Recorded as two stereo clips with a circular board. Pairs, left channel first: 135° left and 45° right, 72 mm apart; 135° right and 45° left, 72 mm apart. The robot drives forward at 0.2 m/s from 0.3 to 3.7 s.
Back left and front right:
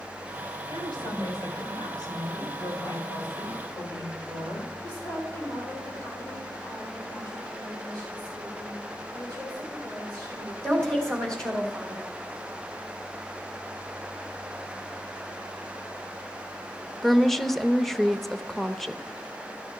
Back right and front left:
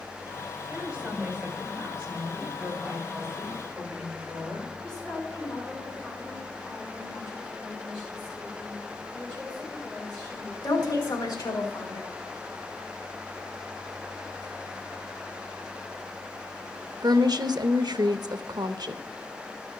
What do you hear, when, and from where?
0.7 s a woman speaking: 125° left, 5.5 m; by 4.7 s 130° left, 6 m
4.8 s a woman speaking: 150° left, 4.5 m
10.6 s a woman speaking: 145° right, 3 m
17.0 s a woman speaking: 50° left, 0.6 m